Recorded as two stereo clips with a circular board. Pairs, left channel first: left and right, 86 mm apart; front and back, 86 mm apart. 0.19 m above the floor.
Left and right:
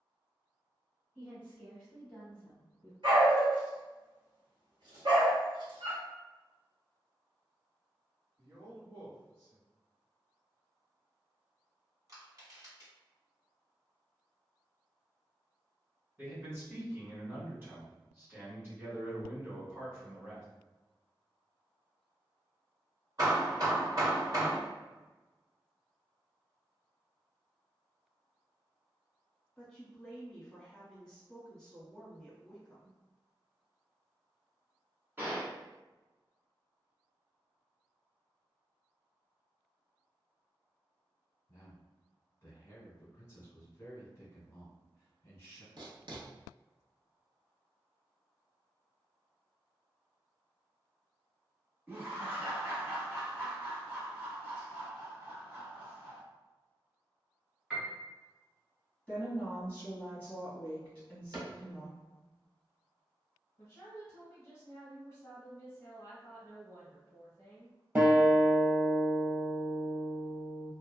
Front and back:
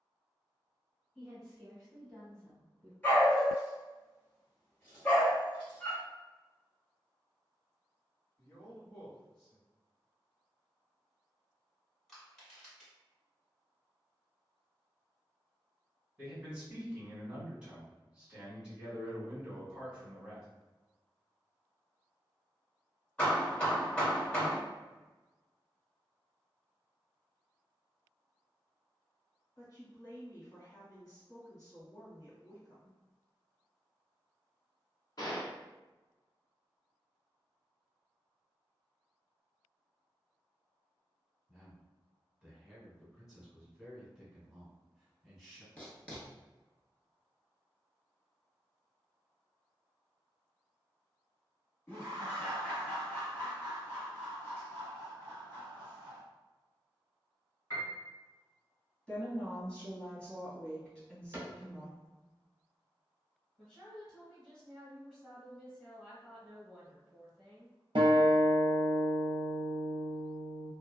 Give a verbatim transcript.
He had scarcely done so before the old wolf said, They had been speaking in an undertone, standing together at a window apart from the rest. But you blame me for having spoken so warmly of Wickham. Now, the hair of the princess was very thick and long, and sh- Then anon Sir Launcelot waked, and said to Morgan, When Charlotte told me just now you were sobbing, Miss Hill, I thought no wonder, poor thing.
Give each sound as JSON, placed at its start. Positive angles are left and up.
{"t": 1.1, "sound": "a woman speaking", "azimuth_deg": -95, "distance_m": 1.3}
{"t": 3.0, "sound": "a dog barking", "azimuth_deg": -70, "distance_m": 1.4}
{"t": 8.4, "sound": "a man speaking", "azimuth_deg": -75, "distance_m": 1.9}
{"t": 12.1, "sound": "crushing", "azimuth_deg": -80, "distance_m": 1.6}
{"t": 16.2, "sound": "a man speaking", "azimuth_deg": -110, "distance_m": 1.8}
{"t": 23.2, "sound": "hammering", "azimuth_deg": -70, "distance_m": 1.7}
{"t": 29.6, "sound": "a woman speaking", "azimuth_deg": 10, "distance_m": 1.4}
{"t": 35.2, "sound": "a gunshot", "azimuth_deg": -30, "distance_m": 1.2}
{"t": 41.5, "sound": "a man speaking", "azimuth_deg": 100, "distance_m": 1.2}
{"t": 45.8, "sound": "writing", "azimuth_deg": -75, "distance_m": 0.8}
{"t": 51.9, "sound": "laughter", "azimuth_deg": -50, "distance_m": 1.1}
{"t": 57.7, "sound": "a piano", "azimuth_deg": -5, "distance_m": 1.5}
{"t": 59.1, "sound": "a woman speaking", "azimuth_deg": 55, "distance_m": 1.7}
{"t": 61.3, "sound": "a cupboard door", "azimuth_deg": -130, "distance_m": 1.1}
{"t": 63.6, "sound": "a woman speaking", "azimuth_deg": 80, "distance_m": 1.5}
{"t": 68.0, "sound": "a guitar", "azimuth_deg": -160, "distance_m": 0.7}